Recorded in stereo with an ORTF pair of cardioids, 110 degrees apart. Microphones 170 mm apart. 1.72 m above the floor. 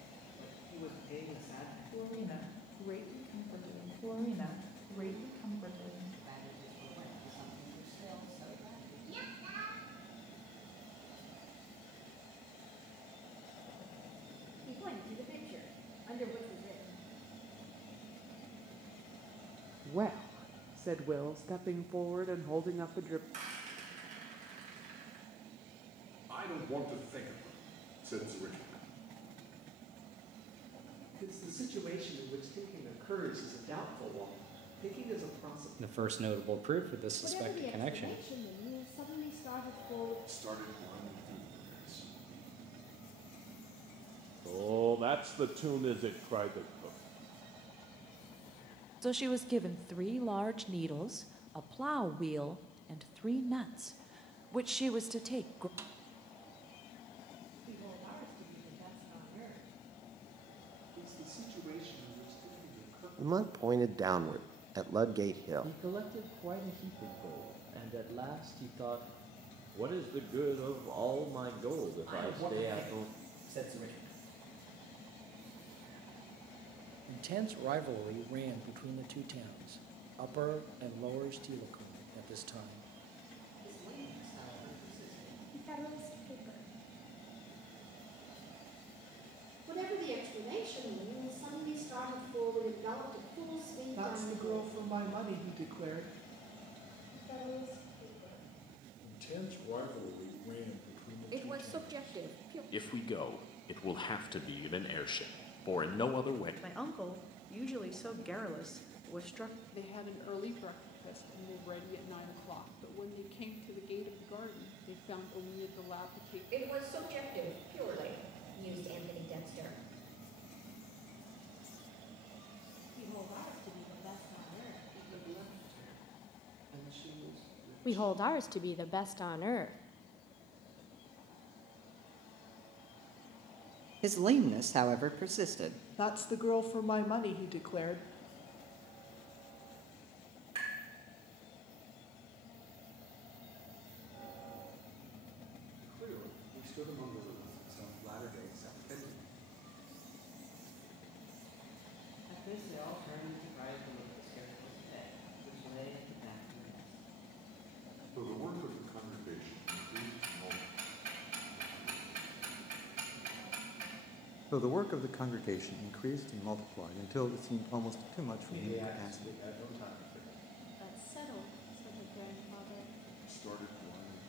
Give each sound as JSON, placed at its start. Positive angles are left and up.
{"t": 0.4, "sound": "a man speaking", "azimuth_deg": 60, "distance_m": 2.5}
{"t": 1.9, "sound": "a woman speaking", "azimuth_deg": 65, "distance_m": 2.5}
{"t": 4.0, "sound": "a woman speaking", "azimuth_deg": 5, "distance_m": 3.0}
{"t": 6.2, "sound": "a man speaking", "azimuth_deg": -25, "distance_m": 5.0}
{"t": 9.0, "sound": "a woman speaking", "azimuth_deg": -35, "distance_m": 2.5}
{"t": 14.7, "sound": "a woman speaking", "azimuth_deg": -5, "distance_m": 2.5}
{"t": 19.9, "sound": "a woman speaking", "azimuth_deg": -15, "distance_m": 0.5}
{"t": 23.3, "sound": "a rattle", "azimuth_deg": -45, "distance_m": 3.0}
{"t": 26.3, "sound": "a man speaking", "azimuth_deg": -15, "distance_m": 3.5}
{"t": 31.2, "sound": "a man speaking", "azimuth_deg": -45, "distance_m": 4.0}
{"t": 35.8, "sound": "a man speaking", "azimuth_deg": -40, "distance_m": 0.8}
{"t": 37.2, "sound": "a woman speaking", "azimuth_deg": 55, "distance_m": 0.9}
{"t": 40.3, "sound": "a man speaking", "azimuth_deg": -40, "distance_m": 3.0}
{"t": 44.5, "sound": "a man speaking", "azimuth_deg": -35, "distance_m": 0.5}
{"t": 49.0, "sound": "a woman speaking", "azimuth_deg": 0, "distance_m": 0.8}
{"t": 55.8, "sound": "a snare drum", "azimuth_deg": -15, "distance_m": 0.7}
{"t": 57.7, "sound": "a woman speaking", "azimuth_deg": -55, "distance_m": 2.5}
{"t": 61.0, "sound": "a man speaking", "azimuth_deg": -35, "distance_m": 3.5}
{"t": 63.2, "sound": "a man speaking", "azimuth_deg": -20, "distance_m": 0.6}
{"t": 65.6, "sound": "a man speaking", "azimuth_deg": -25, "distance_m": 1.0}
{"t": 72.1, "sound": "a man speaking", "azimuth_deg": -50, "distance_m": 2.0}
{"t": 77.1, "sound": "a man speaking", "azimuth_deg": -60, "distance_m": 0.8}
{"t": 83.6, "sound": "a man speaking", "azimuth_deg": -30, "distance_m": 6.0}
{"t": 85.5, "sound": "a woman speaking", "azimuth_deg": 5, "distance_m": 2.5}
{"t": 89.7, "sound": "a woman speaking", "azimuth_deg": -35, "distance_m": 5.5}
{"t": 94.0, "sound": "a woman speaking", "azimuth_deg": -35, "distance_m": 1.5}
{"t": 97.1, "sound": "a woman speaking", "azimuth_deg": 50, "distance_m": 3.0}
{"t": 99.0, "sound": "a man speaking", "azimuth_deg": 60, "distance_m": 2.0}
{"t": 101.3, "sound": "a woman speaking", "azimuth_deg": -25, "distance_m": 1.4}
{"t": 102.7, "sound": "a man speaking", "azimuth_deg": 30, "distance_m": 1.0}
{"t": 106.6, "sound": "a woman speaking", "azimuth_deg": 5, "distance_m": 1.3}
{"t": 109.7, "sound": "a woman speaking", "azimuth_deg": 35, "distance_m": 1.1}
{"t": 116.5, "sound": "a woman speaking", "azimuth_deg": -65, "distance_m": 5.0}
{"t": 123.0, "sound": "a woman speaking", "azimuth_deg": 55, "distance_m": 2.0}
{"t": 124.9, "sound": "a woman speaking", "azimuth_deg": -40, "distance_m": 4.0}
{"t": 127.8, "sound": "a woman speaking", "azimuth_deg": 25, "distance_m": 0.6}
{"t": 134.0, "sound": "a man speaking", "azimuth_deg": -40, "distance_m": 0.7}
{"t": 136.0, "sound": "a woman speaking", "azimuth_deg": 30, "distance_m": 1.0}
{"t": 140.6, "sound": "tapping", "azimuth_deg": -35, "distance_m": 5.0}
{"t": 145.9, "sound": "a man speaking", "azimuth_deg": -55, "distance_m": 4.5}
{"t": 152.3, "sound": "a man speaking", "azimuth_deg": 70, "distance_m": 2.0}
{"t": 158.2, "sound": "a man speaking", "azimuth_deg": -45, "distance_m": 4.0}
{"t": 159.7, "sound": "ticking", "azimuth_deg": -45, "distance_m": 5.0}
{"t": 164.5, "sound": "a man speaking", "azimuth_deg": 20, "distance_m": 0.9}
{"t": 168.5, "sound": "a man speaking", "azimuth_deg": 30, "distance_m": 2.0}
{"t": 170.8, "sound": "a woman speaking", "azimuth_deg": 30, "distance_m": 1.9}
{"t": 173.3, "sound": "a man speaking", "azimuth_deg": 45, "distance_m": 1.0}